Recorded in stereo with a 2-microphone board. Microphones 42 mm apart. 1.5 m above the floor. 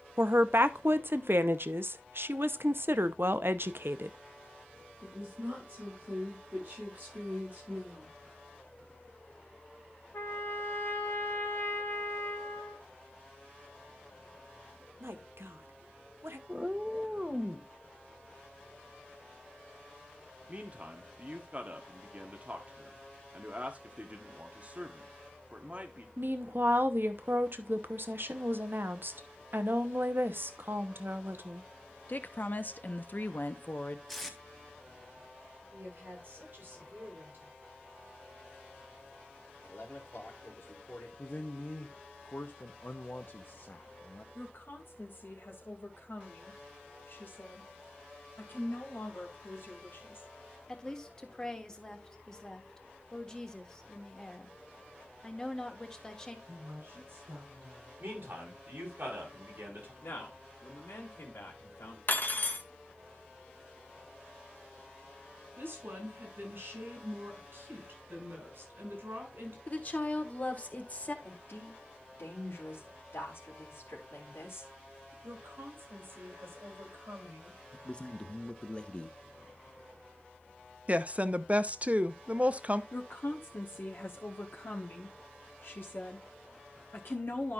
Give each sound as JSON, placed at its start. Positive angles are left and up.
{"t": 0.2, "sound": "a woman speaking", "side_deg": -65, "distance_m": 0.6}
{"t": 5.0, "sound": "a woman speaking", "side_deg": -40, "distance_m": 6.0}
{"t": 10.1, "sound": "a trumpet", "side_deg": 60, "distance_m": 1.0}
{"t": 15.0, "sound": "a woman speaking", "side_deg": -80, "distance_m": 1.2}
{"t": 16.5, "sound": "a cat meowing", "side_deg": -20, "distance_m": 0.8}
{"t": 20.5, "sound": "a man speaking", "side_deg": -30, "distance_m": 1.0}
{"t": 26.2, "sound": "a woman speaking", "side_deg": -55, "distance_m": 0.8}
{"t": 32.1, "sound": "a woman speaking", "side_deg": 50, "distance_m": 0.9}
{"t": 34.1, "sound": "tape being pulled", "side_deg": 5, "distance_m": 1.3}
{"t": 35.7, "sound": "a woman speaking", "side_deg": -50, "distance_m": 6.0}
{"t": 39.6, "sound": "a man speaking", "side_deg": 60, "distance_m": 3.0}
{"t": 41.2, "sound": "a man speaking", "side_deg": 55, "distance_m": 0.7}
{"t": 44.4, "sound": "a woman speaking", "side_deg": 55, "distance_m": 2.5}
{"t": 50.7, "sound": "a woman speaking", "side_deg": 15, "distance_m": 1.4}
{"t": 56.5, "sound": "a woman speaking", "side_deg": -65, "distance_m": 4.0}
{"t": 58.0, "sound": "a man speaking", "side_deg": -50, "distance_m": 5.0}
{"t": 60.0, "sound": "a man speaking", "side_deg": 85, "distance_m": 2.5}
{"t": 62.1, "sound": "cutlery clinking", "side_deg": 50, "distance_m": 0.9}
{"t": 65.6, "sound": "a woman speaking", "side_deg": -60, "distance_m": 5.5}
{"t": 69.7, "sound": "a woman speaking", "side_deg": 35, "distance_m": 1.4}
{"t": 71.2, "sound": "a woman speaking", "side_deg": 70, "distance_m": 3.0}
{"t": 75.2, "sound": "a woman speaking", "side_deg": -65, "distance_m": 3.0}
{"t": 77.7, "sound": "a man speaking", "side_deg": 25, "distance_m": 0.8}
{"t": 80.9, "sound": "a woman speaking", "side_deg": -35, "distance_m": 0.6}
{"t": 82.9, "sound": "a woman speaking", "side_deg": 65, "distance_m": 1.2}